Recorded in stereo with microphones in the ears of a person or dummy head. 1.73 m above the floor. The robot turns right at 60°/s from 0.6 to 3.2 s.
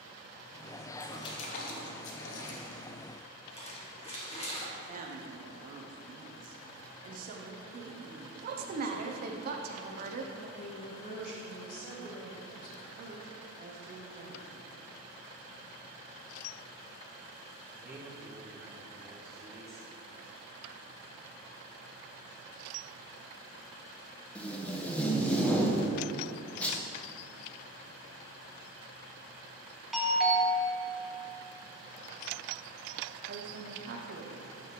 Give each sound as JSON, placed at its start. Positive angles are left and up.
{"t": 0.9, "sound": "a splash", "side_deg": 15, "distance_m": 1.2}
{"t": 4.8, "sound": "a woman speaking", "side_deg": -45, "distance_m": 0.9}
{"t": 8.4, "sound": "a woman speaking", "side_deg": -50, "distance_m": 0.8}
{"t": 10.4, "sound": "a woman speaking", "side_deg": 50, "distance_m": 2.0}
{"t": 13.0, "sound": "a woman speaking", "side_deg": -40, "distance_m": 0.7}
{"t": 17.7, "sound": "a man speaking", "side_deg": -10, "distance_m": 1.0}
{"t": 24.4, "sound": "tape being pulled", "side_deg": 10, "distance_m": 0.9}
{"t": 29.9, "sound": "a doorbell", "side_deg": 0, "distance_m": 1.3}
{"t": 33.3, "sound": "a woman speaking", "side_deg": -60, "distance_m": 0.7}